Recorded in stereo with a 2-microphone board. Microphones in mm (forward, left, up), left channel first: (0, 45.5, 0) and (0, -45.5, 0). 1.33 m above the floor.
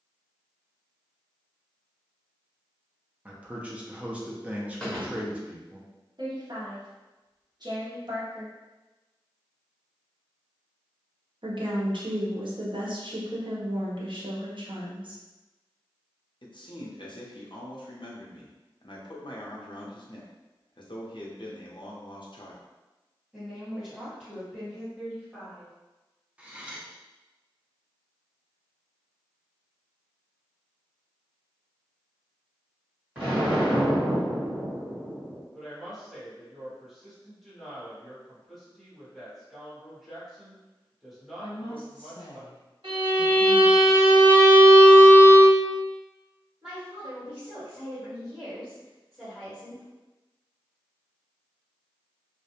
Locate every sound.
3.2 s a man speaking: 15° right (ahead or behind), 0.6 m
4.8 s a thud: 10° left (ahead or behind), 0.7 m
6.2 s a woman speaking: 50° right (ahead or behind), 0.8 m
11.4 s a woman speaking: 65° right (ahead or behind), 0.7 m
16.4 s a man speaking: 60° left (ahead or behind), 0.6 m
23.3 s a woman speaking: 5° right (ahead or behind), 1.6 m
25.0 s a woman speaking: 10° right (ahead or behind), 1.2 m
26.4 s cutlery clinking: 15° right (ahead or behind), 0.5 m
33.1 s an explosion: 15° right (ahead or behind), 1.5 m
35.5 s a woman speaking: centre (ahead or behind), 1.1 m
41.4 s a woman speaking: 75° left (ahead or behind), 0.6 m
42.8 s a violin: 65° right (ahead or behind), 1.2 m
46.6 s a woman speaking: 10° right (ahead or behind), 1.4 m